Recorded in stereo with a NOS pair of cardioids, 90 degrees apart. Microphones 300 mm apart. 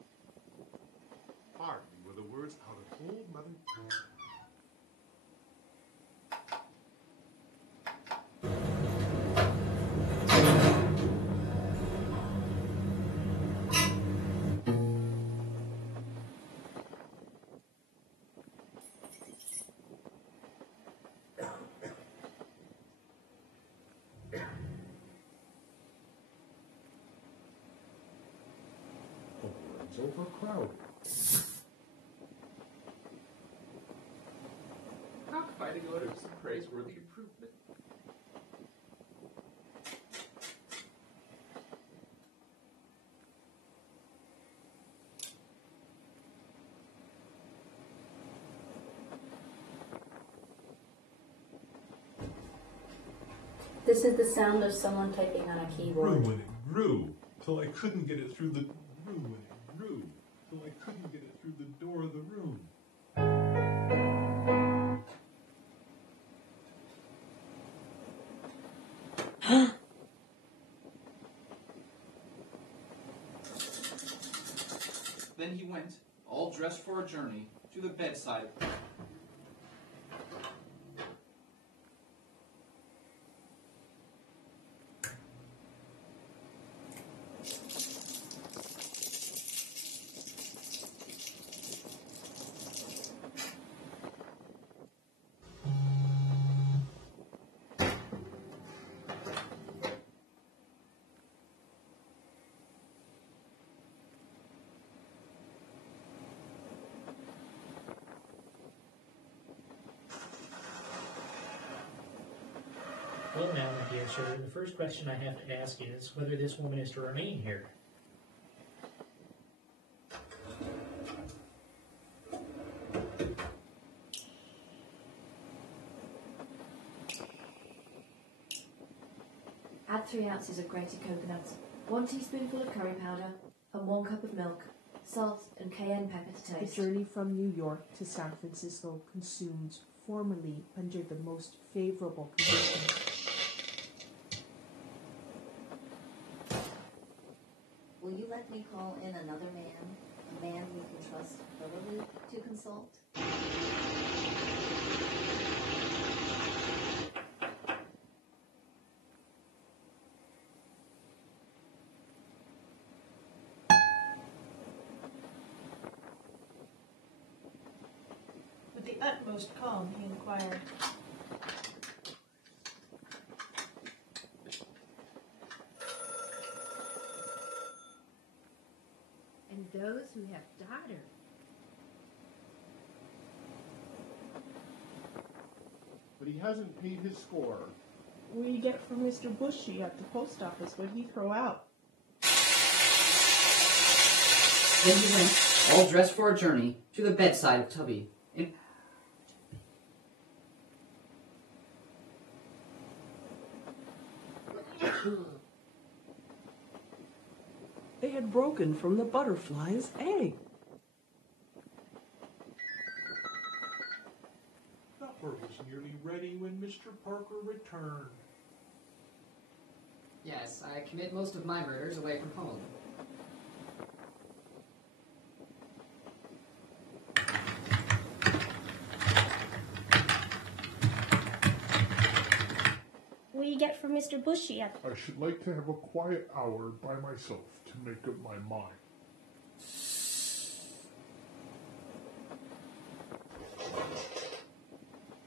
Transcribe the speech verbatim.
Hardly were the words out of old Mother... overcrowded. Cockfighting odors and praiseworthy improvement. This is the sound of someone typing on a keyboard. Grew and it grew till I couldn't get it through the grew and it grew till I couldn't get it through the door of the room. Then he went, all dressed for a journey, to the bedside. Well now, my dear sir, the first question I have to ask is whether this woman is to remain here. Add three ounces of grated coconut, one teaspoonful of curry powder, and one cup of milk, salt and cayenne pepper to taste. The journey from New York to San Francisco consumed formerly under the most favorable conditions. Will you let me call in another man, a man we can trust thoroughly, to consult? With the utmost calm, he inquired, and those who have daughters. But he hasn't paid his score. We get from Mister Bushy at the post office what he throw out. Then he went, all dressed for a journey, to the bedside of Tubby. In They had broken from the butterfly's egg. Supper was nearly ready when Mister Parker returned. Yes, I commit most of my murders away from home. What do you get from Mister Bushy? I should like to have a quiet hour by myself to make up my mind.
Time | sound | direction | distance
1.6 | a man speaking | 50° right | 0.9 m
3.7 | a bird | 25° right | 0.9 m
6.3 | an alarm clock | 60° right | 2.5 m
8.4 | a buzzer | 20° right | 1.9 m
14.7 | a piano | 45° right | 1.9 m
18.8 | keys jangling | 50° right | 1.6 m
21.4 | a cough | 30° right | 2.5 m
29.4 | a man speaking | 60° left | 0.6 m
31.0 | a whoosh | 35° right | 1.4 m
35.3 | a woman speaking | 50° right | 3 m
39.8 | a gunshot | 50° right | 3 m
45.2 | a camera shutter | 20° right | 0.8 m
52.2 | typing on a keyboard | 50° right | 3 m
55.7 | a man speaking | 65° left | 1.2 m
58.7 | a man speaking | 40° left | 0.9 m
63.2 | a piano | 40° right | 3.5 m
65.1 | a microwave | 60° right | 1.5 m
69.4 | a gasp | 20° left | 0.7 m
73.4 | a rattle | 65° right | 1.9 m
75.4 | a man speaking | 60° right | 3 m
78.6 | a sliding door | 55° right | 1.3 m
85.0 | a crack | 25° left | 1.1 m
87.4 | crumpling | 25° left | 1.1 m
93.4 | a camera shutter | 30° right | 3 m
95.4 | a phone buzzing | 45° right | 3 m
97.8 | a sliding door | 10° right | 0.6 m
110.1 | sawing | 60° right | 2.5 m
113.3 | a man speaking | 40° right | 3 m
120.1 | a drawer | 60° right | 3 m
124.1 | dripping | 10° left | 1.3 m
129.9 | a woman speaking | 30° right | 1.2 m
136.6 | a woman speaking | 5° left | 0.6 m
142.4 | a hiss | 20° right | 0.5 m
146.5 | an explosion | 60° right | 2.5 m
148.0 | a woman speaking | 10° right | 1.2 m
153.2 | boiling | 25° right | 2.5 m
157.2 | knocking | 20° right | 0.5 m
163.7 | a guitar | 65° right | 0.5 m
168.7 | a woman speaking | 65° right | 1.4 m
170.4 | crushing | 45° right | 2.5 m
175.8 | a phone ringing | 35° right | 2.0 m
179.5 | a woman speaking | 55° left | 0.6 m
186.2 | a man speaking | 60° left | 0.7 m
188.3 | a woman speaking | 15° right | 0.5 m
192.2 | frying | 30° right | 2.5 m
194.8 | a man speaking | 35° right | 2.5 m
198.5 | whispering | 65° right | 1.9 m
204.5 | a sneeze | 55° right | 2.5 m
208.0 | a woman speaking | 5° left | 0.5 m
212.6 | a ringtone | 55° right | 2.5 m
215.0 | a man speaking | 20° right | 1.6 m
220.2 | a man speaking | 15° right | 2 m
227.2 | typing on a keyboard | 40° right | 0.5 m
233.3 | a woman speaking | 25° right | 0.6 m
234.8 | a man speaking | 25° right | 0.5 m
239.6 | a hiss | 15° right | 1.7 m
243.3 | a squeak | 25° right | 1.6 m